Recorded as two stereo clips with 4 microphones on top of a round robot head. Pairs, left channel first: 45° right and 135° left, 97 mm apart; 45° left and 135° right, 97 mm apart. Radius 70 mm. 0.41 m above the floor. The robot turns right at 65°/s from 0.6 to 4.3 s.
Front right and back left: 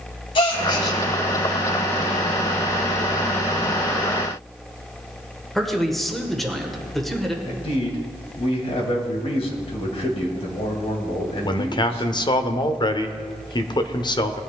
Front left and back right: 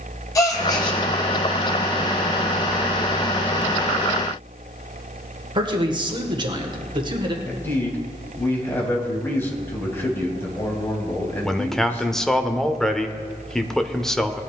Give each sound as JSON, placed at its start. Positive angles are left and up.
{"t": 0.3, "sound": "a gasp", "azimuth_deg": -10, "distance_m": 2.0}
{"t": 5.5, "sound": "a man speaking", "azimuth_deg": -130, "distance_m": 1.8}
{"t": 7.5, "sound": "a man speaking", "azimuth_deg": -20, "distance_m": 2.5}
{"t": 11.4, "sound": "a man speaking", "azimuth_deg": -40, "distance_m": 1.0}